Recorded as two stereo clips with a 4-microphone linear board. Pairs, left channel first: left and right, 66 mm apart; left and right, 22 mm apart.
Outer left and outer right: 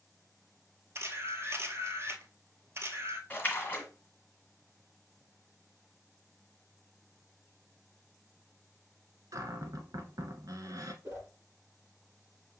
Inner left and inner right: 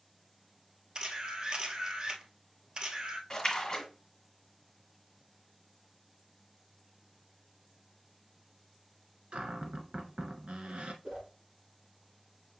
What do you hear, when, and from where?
0.9 s a camera shutter: 40° right (ahead or behind), 0.7 m
3.3 s a splash: 20° left (ahead or behind), 1.6 m
9.3 s a cupboard door: 60° right (ahead or behind), 0.8 m
11.0 s a whoosh: 40° right (ahead or behind), 2 m